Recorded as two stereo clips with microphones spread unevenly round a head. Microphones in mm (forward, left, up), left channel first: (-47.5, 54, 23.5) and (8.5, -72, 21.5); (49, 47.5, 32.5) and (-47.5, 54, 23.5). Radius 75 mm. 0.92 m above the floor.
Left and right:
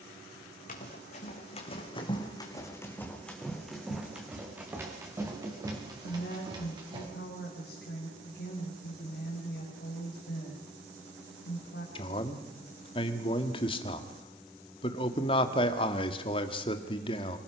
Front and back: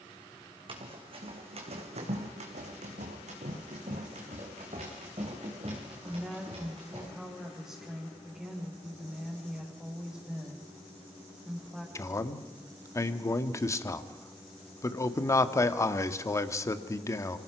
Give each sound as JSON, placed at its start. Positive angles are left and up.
{"t": 0.7, "sound": "running footsteps", "azimuth_deg": 145, "distance_m": 3.5}
{"t": 6.0, "sound": "a woman speaking", "azimuth_deg": 90, "distance_m": 3.5}
{"t": 11.9, "sound": "a man speaking", "azimuth_deg": 55, "distance_m": 1.5}